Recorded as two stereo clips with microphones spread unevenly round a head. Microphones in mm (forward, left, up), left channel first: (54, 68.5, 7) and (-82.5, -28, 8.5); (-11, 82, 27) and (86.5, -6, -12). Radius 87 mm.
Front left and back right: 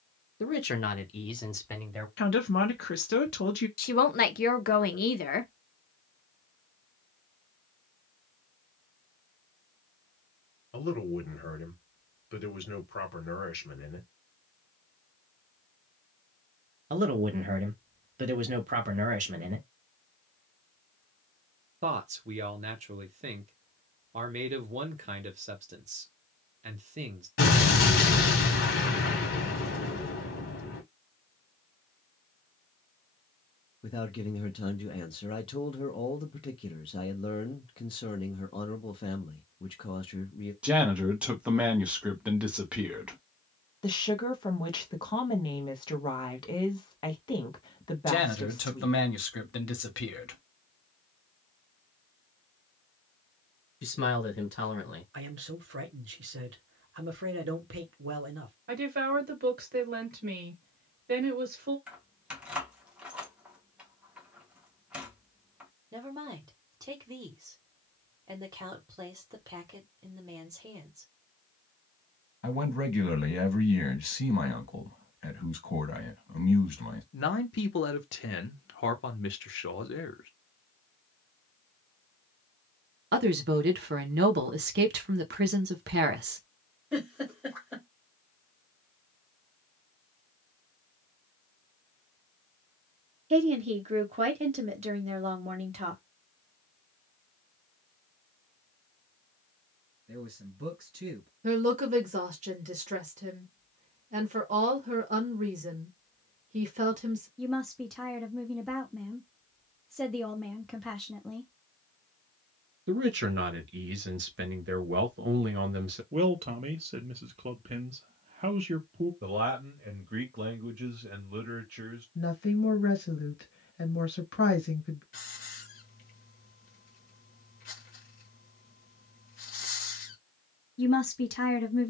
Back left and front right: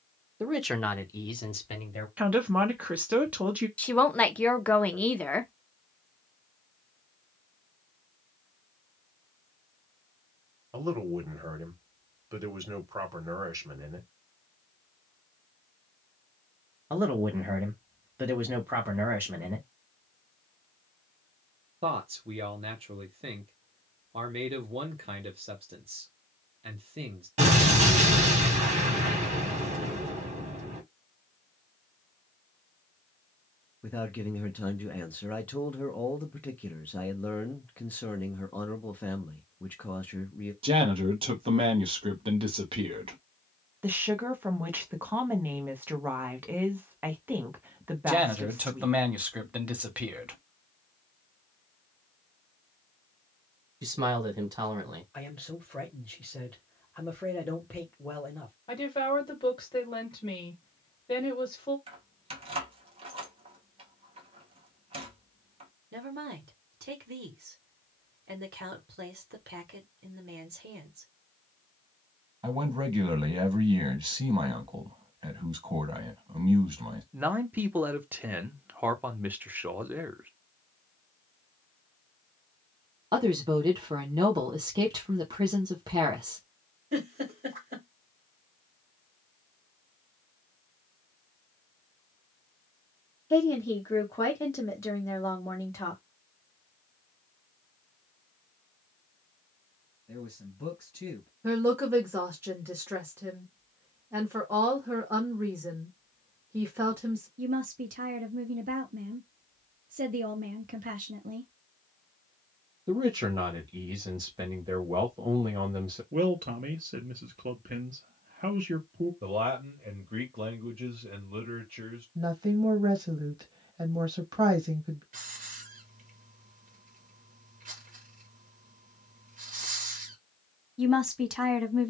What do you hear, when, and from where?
0.4 s a man speaking: 40° left, 0.8 m; by 2.1 s 125° left, 1.1 m
2.2 s a woman speaking: 45° left, 0.6 m
3.8 s a woman speaking: 65° left, 0.6 m
10.7 s a man speaking: 30° left, 1.1 m
16.9 s a man speaking: 135° right, 0.6 m
21.8 s a man speaking: 105° right, 0.6 m
27.4 s an explosion: straight ahead, 1.1 m
33.8 s a man speaking: 85° left, 0.5 m
40.6 s a man speaking: 75° right, 0.6 m
43.8 s a woman speaking: 55° left, 0.6 m
48.1 s a man speaking: 40° left, 1.0 m
53.8 s a man speaking: 25° left, 1.2 m
55.1 s a man speaking: 145° right, 0.8 m
58.7 s a woman speaking: 170° right, 1.0 m
61.9 s keys jangling: 75° right, 0.6 m
65.9 s a woman speaking: 75° right, 0.9 m
72.4 s a man speaking: 20° left, 1.3 m
77.1 s a man speaking: 40° left, 0.7 m
83.1 s a woman speaking: 115° right, 0.5 m
86.9 s a giggle: 65° right, 1.5 m
93.3 s a woman speaking: straight behind, 0.8 m
100.1 s a man speaking: 160° right, 1.2 m
101.4 s a woman speaking: 130° right, 0.9 m
107.4 s a woman speaking: 55° right, 0.6 m
112.9 s a man speaking: 110° right, 0.7 m
116.1 s a man speaking: 95° right, 0.5 m
119.2 s a man speaking: 100° right, 0.8 m
122.2 s a woman speaking: 20° left, 1.3 m
125.1 s a hiss: 10° right, 0.8 m
130.8 s a woman speaking: 50° left, 1.1 m